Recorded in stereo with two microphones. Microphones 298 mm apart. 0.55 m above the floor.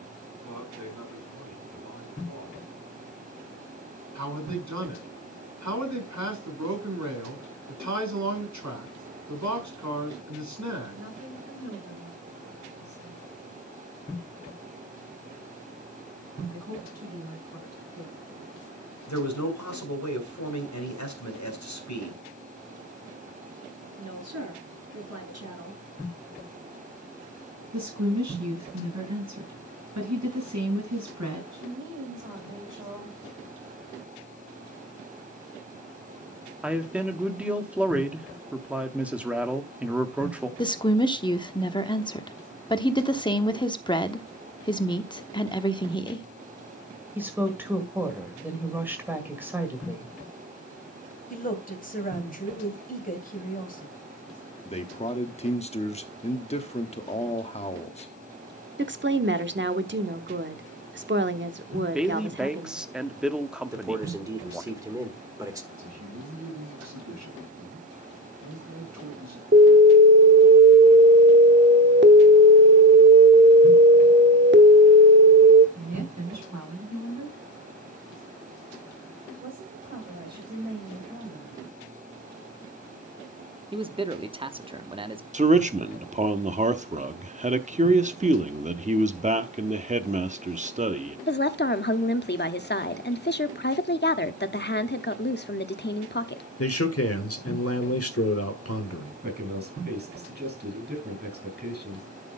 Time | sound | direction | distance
0.4 | a man speaking | 75° right (ahead or behind) | 4.5 m
4.2 | a man speaking | 70° right (ahead or behind) | 6 m
10.9 | a woman speaking | 50° right (ahead or behind) | 5.5 m
16.5 | a woman speaking | 65° right (ahead or behind) | 5.5 m
19.1 | a man speaking | 70° left (ahead or behind) | 3 m
24.0 | a woman speaking | 60° right (ahead or behind) | 6.5 m
27.7 | a woman speaking | 65° right (ahead or behind) | 4.5 m
31.5 | a woman speaking | 45° right (ahead or behind) | 3.5 m
36.6 | a man speaking | 5° right (ahead or behind) | 1.2 m
40.6 | a woman speaking | 15° left (ahead or behind) | 0.9 m
47.1 | a woman speaking | 5° right (ahead or behind) | 1.9 m
51.3 | a woman speaking | 30° left (ahead or behind) | 2.5 m
54.6 | a man speaking | 20° left (ahead or behind) | 0.9 m
58.8 | a woman speaking | 40° right (ahead or behind) | 1.0 m
62.0 | a woman speaking | 5° right (ahead or behind) | 0.6 m
63.7 | a man speaking | 10° right (ahead or behind) | 1.5 m
65.7 | a man speaking | 65° right (ahead or behind) | 4.5 m
69.5 | an alarm | 40° right (ahead or behind) | 1.0 m
75.8 | a woman speaking | 70° right (ahead or behind) | 4.5 m
79.4 | a woman speaking | 35° right (ahead or behind) | 3.5 m
83.7 | a man speaking | 20° right (ahead or behind) | 0.6 m
85.3 | a man speaking | 25° right (ahead or behind) | 0.7 m
91.3 | a woman speaking | 35° left (ahead or behind) | 0.8 m
96.6 | a man speaking | 50° left (ahead or behind) | 1.3 m
99.2 | a man speaking | 35° right (ahead or behind) | 4 m